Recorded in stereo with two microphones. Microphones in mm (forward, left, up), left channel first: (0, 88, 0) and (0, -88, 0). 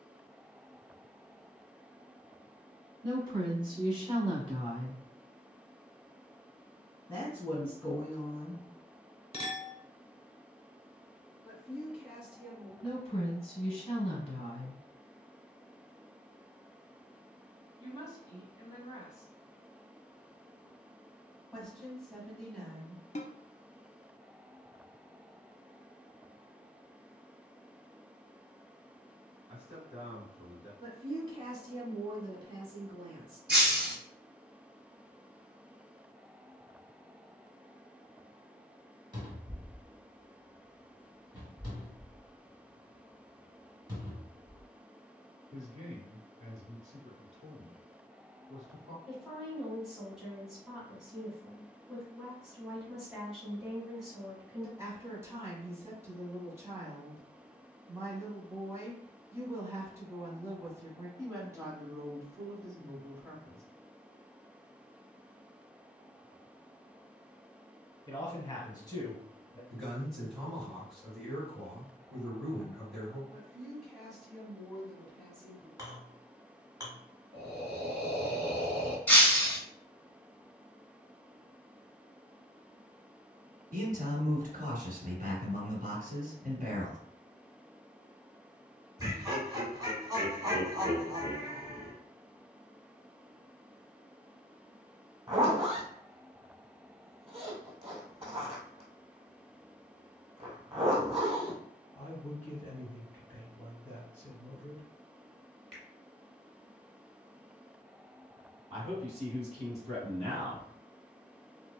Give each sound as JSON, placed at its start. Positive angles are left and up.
{"t": 3.0, "sound": "a woman speaking", "side_deg": -25, "distance_m": 1.7}
{"t": 7.1, "sound": "a woman speaking", "side_deg": 15, "distance_m": 1.4}
{"t": 9.3, "sound": "a clink", "side_deg": 35, "distance_m": 0.7}
{"t": 11.4, "sound": "a woman speaking", "side_deg": -5, "distance_m": 1.2}
{"t": 12.8, "sound": "a woman speaking", "side_deg": 35, "distance_m": 1.2}
{"t": 17.8, "sound": "a woman speaking", "side_deg": -25, "distance_m": 1.0}
{"t": 21.5, "sound": "a woman speaking", "side_deg": 5, "distance_m": 1.0}
{"t": 23.1, "sound": "a snare drum", "side_deg": 45, "distance_m": 0.5}
{"t": 29.5, "sound": "a man speaking", "side_deg": -35, "distance_m": 1.7}
{"t": 30.8, "sound": "a woman speaking", "side_deg": -30, "distance_m": 1.2}
{"t": 33.5, "sound": "breaking glass", "side_deg": -80, "distance_m": 0.9}
{"t": 39.1, "sound": "a cupboard door", "side_deg": -25, "distance_m": 1.5}
{"t": 45.5, "sound": "a man speaking", "side_deg": -40, "distance_m": 1.6}
{"t": 49.1, "sound": "a woman speaking", "side_deg": 0, "distance_m": 1.0}
{"t": 54.8, "sound": "a woman speaking", "side_deg": -15, "distance_m": 1.1}
{"t": 61.2, "sound": "a woman speaking", "side_deg": -20, "distance_m": 1.1}
{"t": 68.1, "sound": "a man speaking", "side_deg": 25, "distance_m": 1.0}
{"t": 69.7, "sound": "a man speaking", "side_deg": 0, "distance_m": 1.0}
{"t": 73.3, "sound": "a woman speaking", "side_deg": 5, "distance_m": 1.2}
{"t": 75.8, "sound": "a clink", "side_deg": -20, "distance_m": 1.0}
{"t": 77.3, "sound": "breathing", "side_deg": -80, "distance_m": 1.3}
{"t": 79.1, "sound": "breaking glass", "side_deg": 10, "distance_m": 0.6}
{"t": 83.7, "sound": "a man speaking", "side_deg": -50, "distance_m": 1.6}
{"t": 89.0, "sound": "laughter", "side_deg": -20, "distance_m": 1.4}
{"t": 95.3, "sound": "a zipper", "side_deg": -35, "distance_m": 1.1}
{"t": 102.0, "sound": "a man speaking", "side_deg": 15, "distance_m": 1.2}
{"t": 105.7, "sound": "a finger snap", "side_deg": 5, "distance_m": 1.1}
{"t": 108.7, "sound": "a man speaking", "side_deg": -35, "distance_m": 1.7}